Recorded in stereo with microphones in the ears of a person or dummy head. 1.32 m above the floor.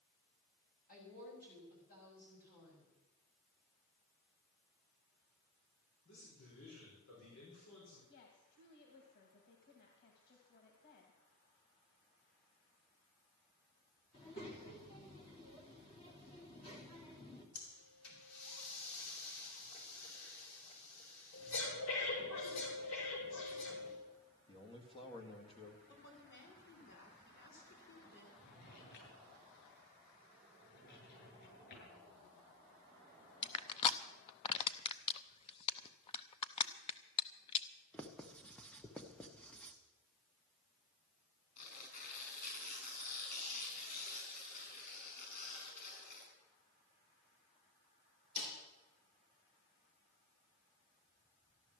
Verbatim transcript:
I warned you a thousand times. This is division of the influence of... Yes, truly it whispered, but they could not catch just what it said. The only flower known to her. But when the man came back, he asked if he did.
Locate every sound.
0.9 s a woman speaking: 50° left (ahead or behind), 7.5 m
6.0 s a man speaking: 70° left (ahead or behind), 5.5 m
8.1 s a woman speaking: 45° left (ahead or behind), 2.5 m
14.1 s a child speaking: 30° left (ahead or behind), 3 m
17.6 s breathing: 85° left, 4 m
24.5 s a man speaking: 30° left (ahead or behind), 1.9 m
25.9 s a woman speaking: 55° left (ahead or behind), 4 m
28.4 s a drawer: 60° left (ahead or behind), 9.5 m
33.4 s crushing: 30° left (ahead or behind), 0.7 m
37.9 s writing: 5° left (ahead or behind), 1.0 m
41.6 s tearing paper: 55° left (ahead or behind), 5.5 m
48.4 s a snare drum: 75° left (ahead or behind), 4.5 m